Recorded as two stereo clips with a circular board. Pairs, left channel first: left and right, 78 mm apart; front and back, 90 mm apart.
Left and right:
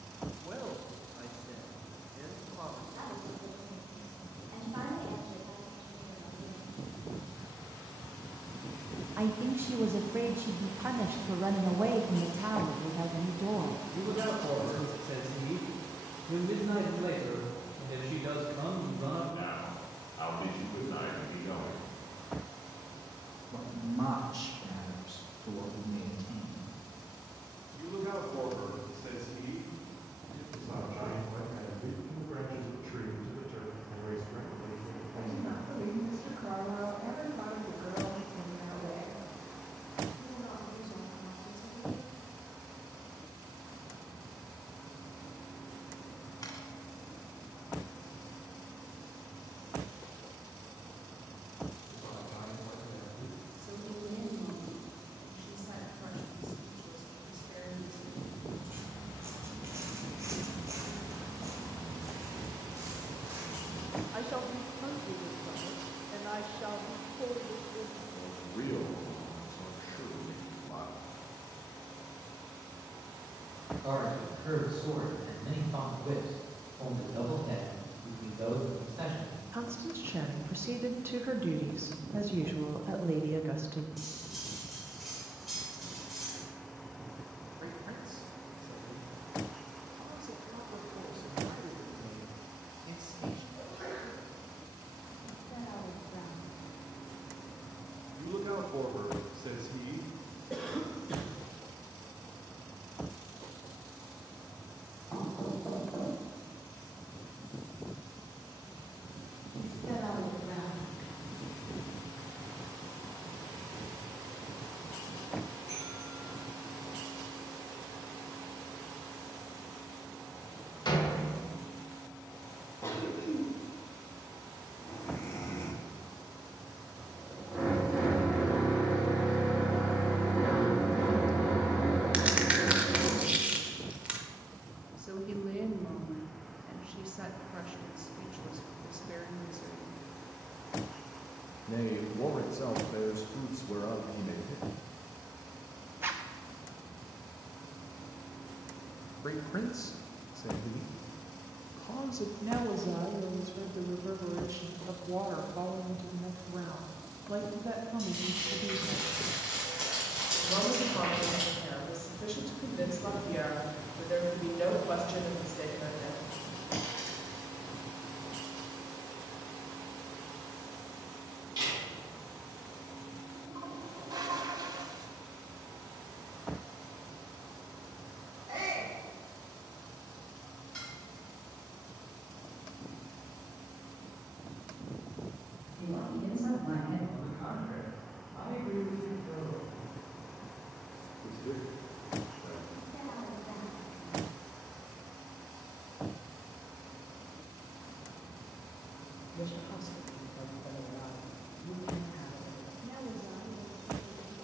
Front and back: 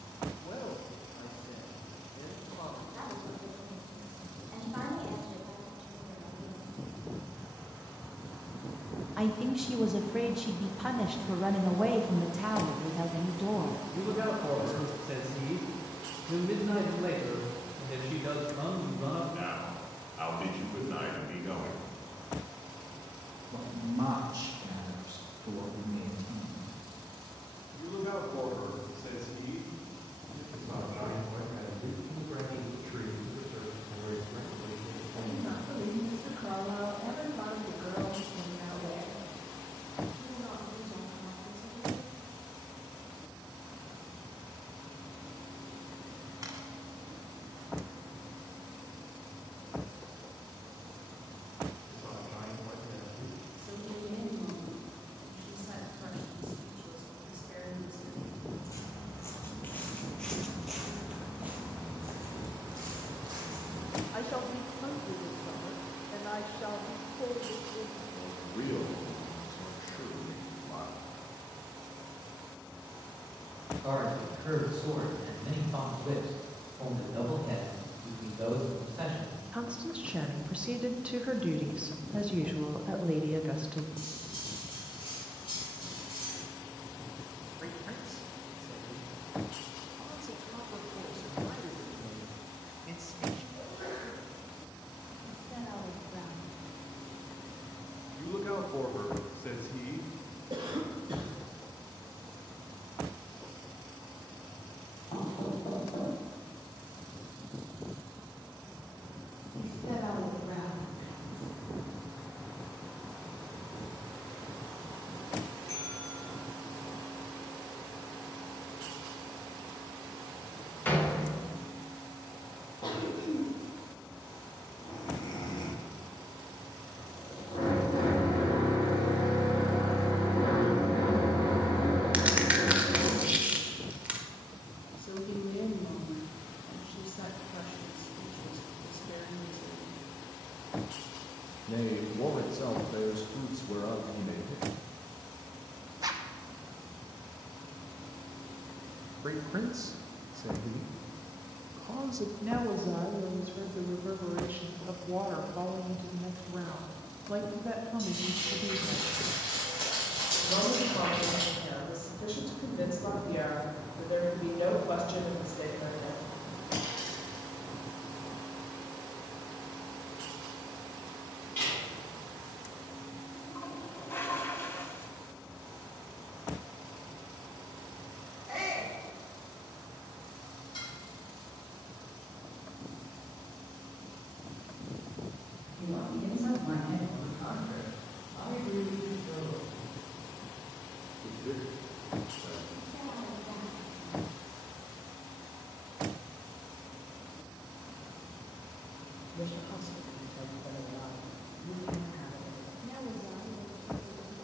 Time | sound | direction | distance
0.4 | a woman speaking | 10° right | 1.1 m
2.9 | a woman speaking | 95° right | 2.5 m
9.2 | a man speaking | 100° right | 0.5 m
13.9 | a man speaking | 105° right | 1.0 m
19.3 | a man speaking | 80° left | 2 m
23.5 | a man speaking | 130° right | 1.1 m
27.8 | a man speaking | 45° right | 2 m
30.5 | a man speaking | 125° right | 2.5 m
35.1 | a woman speaking | 105° right | 1.5 m
40.1 | a woman speaking | 70° left | 1.8 m
46.4 | a camera shutter | 130° left | 0.8 m
51.9 | a man speaking | 75° left | 2.5 m
53.6 | a woman speaking | 105° right | 2 m
58.6 | footsteps | 30° right | 1.6 m
64.1 | a woman speaking | 40° right | 0.5 m
68.1 | a man speaking | 50° left | 1.2 m
73.8 | a man speaking | 100° right | 4 m
79.5 | a woman speaking | 115° right | 0.7 m
84.0 | cutlery clinking | straight ahead | 2.5 m
87.6 | a man speaking | 90° right | 1.1 m
93.5 | a sneeze | 5° left | 3 m
95.2 | a woman speaking | 75° left | 2.5 m
98.2 | a man speaking | 70° right | 0.9 m
100.5 | a cough | 175° right | 0.9 m
105.1 | knocking | 5° right | 4 m
109.6 | a woman speaking | 5° left | 3 m
115.7 | a bell | 55° right | 4 m
120.8 | a door slam | 70° left | 0.9 m
122.8 | a cough | 35° left | 1.4 m
126.9 | a drill | 5° right | 2.5 m
132.1 | a crack | 130° right | 0.8 m
135.0 | a woman speaking | 10° right | 0.9 m
141.7 | a man speaking | 40° left | 0.7 m
146.0 | a zipper | 145° right | 0.6 m
149.2 | a man speaking | 130° left | 0.5 m
152.4 | a woman speaking | 120° right | 1.0 m
158.0 | frying | 10° right | 3.5 m
160.4 | a woman speaking | 10° left | 1.8 m
166.7 | a dropped coin | 30° left | 3.5 m
171.6 | a camera shutter | 65° right | 4 m
173.3 | a toilet flushing | 60° right | 0.5 m
178.5 | a shout | 100° right | 3.5 m
180.7 | dishes clattering | 15° left | 2.5 m
185.7 | a man speaking | 105° right | 4 m
187.1 | a man speaking | 20° right | 4 m
191.2 | a man speaking | 65° left | 1.8 m
192.7 | a woman speaking | 30° left | 2.5 m
199.3 | a man speaking | 55° left | 1.2 m
202.8 | a woman speaking | 110° right | 0.8 m